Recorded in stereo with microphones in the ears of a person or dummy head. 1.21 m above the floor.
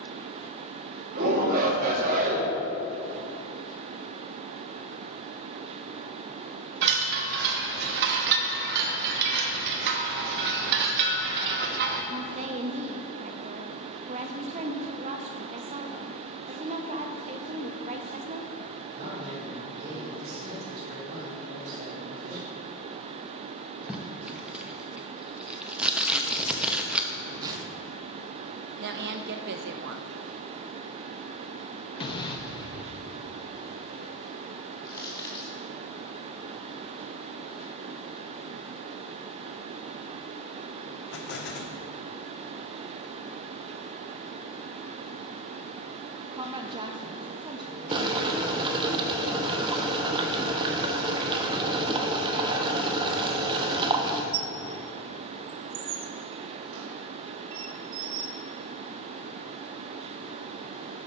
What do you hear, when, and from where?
1.1 s a shout: 45° right (ahead or behind), 2.5 m
6.8 s a chime: 55° right (ahead or behind), 0.8 m
12.1 s a woman speaking: 40° right (ahead or behind), 0.7 m
18.9 s a man speaking: 50° right (ahead or behind), 4 m
23.9 s tape being pulled: 5° right (ahead or behind), 0.7 m
27.4 s tearing paper: 20° right (ahead or behind), 1.0 m
28.8 s a woman speaking: 65° right (ahead or behind), 0.7 m
32.0 s an explosion: 30° left (ahead or behind), 0.7 m
34.9 s crushing: 25° left (ahead or behind), 1.5 m
41.1 s an explosion: 60° left (ahead or behind), 1.1 m
46.3 s a woman speaking: 25° right (ahead or behind), 0.6 m
47.9 s boiling: 25° right (ahead or behind), 0.7 m
54.3 s a squeak: 75° right (ahead or behind), 0.9 m